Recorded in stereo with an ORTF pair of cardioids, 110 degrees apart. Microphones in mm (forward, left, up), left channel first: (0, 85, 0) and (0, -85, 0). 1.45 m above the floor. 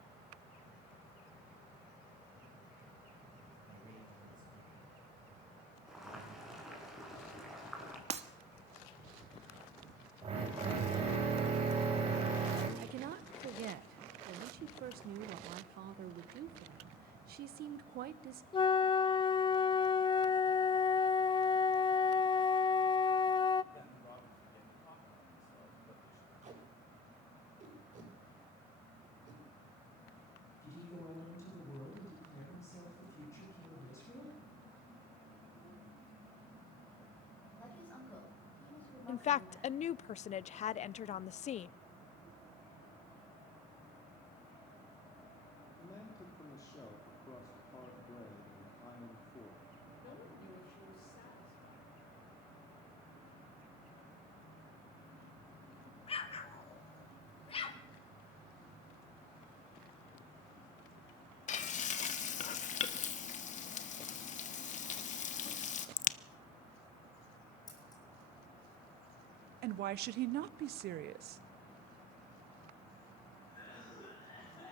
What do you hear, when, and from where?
3.7 s a man speaking: 25° right, 7.5 m
5.9 s boiling: straight ahead, 8.5 m
8.1 s breaking glass: 40° right, 1.8 m
10.2 s a drill: 35° right, 6.5 m
12.8 s a woman speaking: 65° right, 1.4 m
18.5 s a flute: 30° left, 0.8 m
23.7 s a man speaking: 20° left, 9.5 m
26.4 s tape being pulled: 45° right, 8 m
30.6 s a woman speaking: 15° left, 9 m
37.6 s a woman speaking: 10° left, 10 m
39.1 s a woman speaking: 45° left, 0.5 m
45.8 s a man speaking: 20° left, 3 m
50.0 s a woman speaking: 60° left, 6.5 m
56.1 s an explosion: 35° left, 2.0 m
61.5 s frying: 50° left, 1.9 m
66.0 s a crack: 50° left, 0.7 m
67.7 s scissors: 25° left, 6 m
69.6 s a woman speaking: 70° right, 0.9 m
73.5 s a cough: 25° left, 8.5 m